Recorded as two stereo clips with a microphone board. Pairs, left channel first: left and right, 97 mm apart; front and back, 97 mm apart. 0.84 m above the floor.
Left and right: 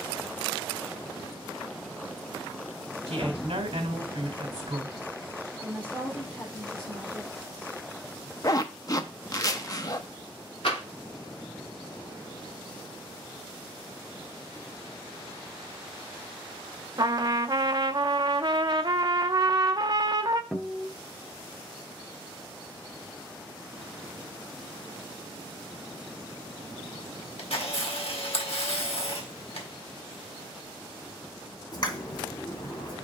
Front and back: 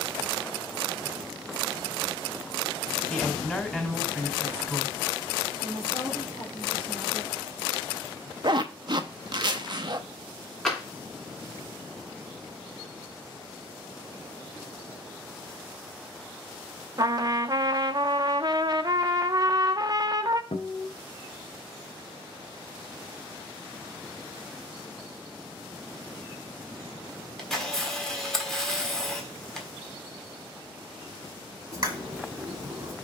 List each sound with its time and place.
3.1 s a woman speaking: 75° right, 2.5 m
5.6 s a woman speaking: 10° left, 2.5 m
8.4 s a zipper: 140° left, 0.7 m
10.7 s tapping: 85° left, 2.5 m
17.0 s a trumpet: 135° right, 0.6 m
20.5 s a guitar: straight ahead, 0.9 m
27.4 s a camera shutter: 85° left, 1.5 m
31.7 s a pop: 130° left, 1.6 m